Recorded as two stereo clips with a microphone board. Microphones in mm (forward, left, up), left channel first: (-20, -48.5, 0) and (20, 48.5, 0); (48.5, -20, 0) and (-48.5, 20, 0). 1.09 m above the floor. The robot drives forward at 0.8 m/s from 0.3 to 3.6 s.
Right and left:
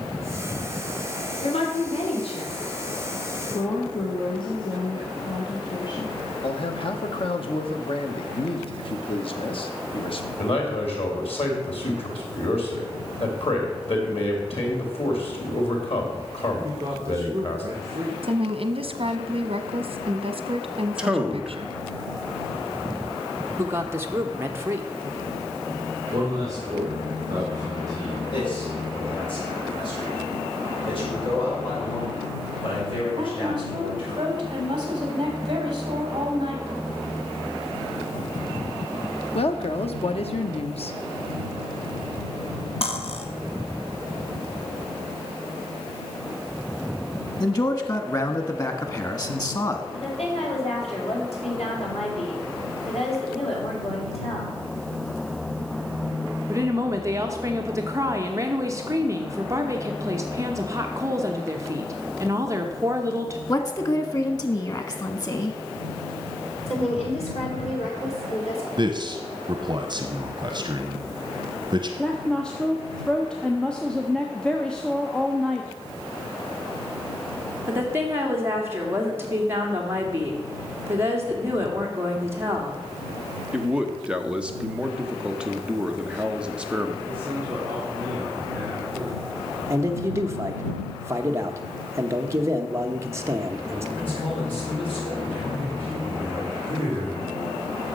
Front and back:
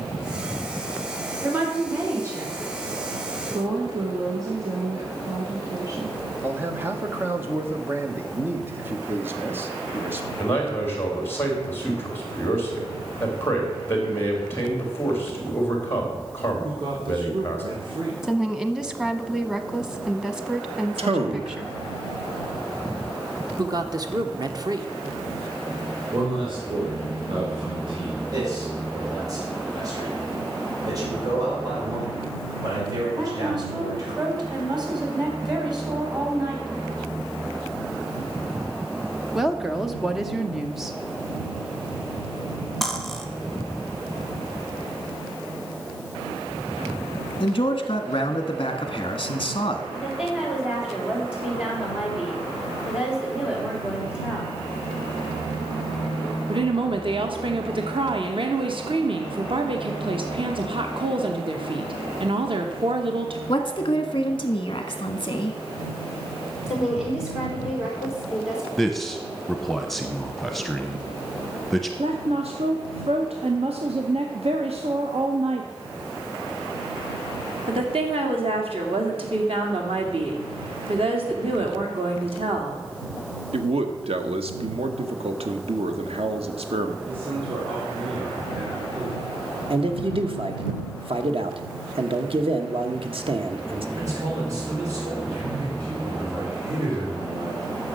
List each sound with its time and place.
1.4 s a woman speaking: 130° right, 3.5 m; by 2.7 s 140° right, 4 m
3.5 s a woman speaking: 150° right, 1.6 m
6.4 s a man speaking: 135° right, 1.2 m
10.4 s a man speaking: 90° right, 3 m
16.6 s a woman speaking: 125° left, 1.6 m
18.2 s a woman speaking: 75° left, 0.9 m
21.0 s a man speaking: 150° left, 1.3 m
23.6 s a woman speaking: 125° left, 1.0 m
26.1 s a man speaking: 120° left, 3 m
28.3 s a man speaking: 150° right, 5 m
33.1 s a woman speaking: 110° left, 3.5 m
39.4 s a woman speaking: 115° right, 0.9 m
42.8 s cutlery clinking: 110° right, 1.1 m
47.4 s a man speaking: 60° right, 1.4 m
49.9 s a woman speaking: 125° right, 4 m
56.5 s a woman speaking: 125° left, 1.0 m
63.5 s a woman speaking: 60° right, 1.4 m
66.7 s a woman speaking: 120° right, 4 m
68.8 s a man speaking: 65° left, 0.9 m
72.0 s a woman speaking: 165° left, 0.9 m
77.7 s a woman speaking: 135° left, 2 m
83.5 s a man speaking: 145° left, 1.1 m
87.0 s a man speaking: 135° left, 2.5 m
89.7 s a man speaking: 130° left, 1.0 m
94.0 s a man speaking: 145° right, 5.5 m
95.2 s a man speaking: 150° right, 3.5 m